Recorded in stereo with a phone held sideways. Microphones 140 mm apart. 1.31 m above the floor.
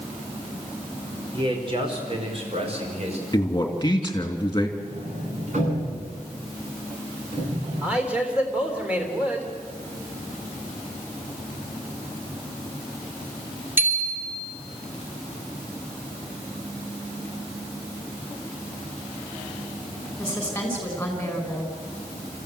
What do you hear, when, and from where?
1.3 s a man speaking: 35° right (ahead or behind), 4.5 m; by 3.2 s 50° right (ahead or behind), 5.5 m
3.3 s a man speaking: 30° left (ahead or behind), 3 m
4.8 s a sliding door: 65° right (ahead or behind), 8 m
7.8 s a man speaking: 10° right (ahead or behind), 4 m
13.8 s a bicycle bell: 15° right (ahead or behind), 3.5 m
20.2 s a woman speaking: 15° left (ahead or behind), 6 m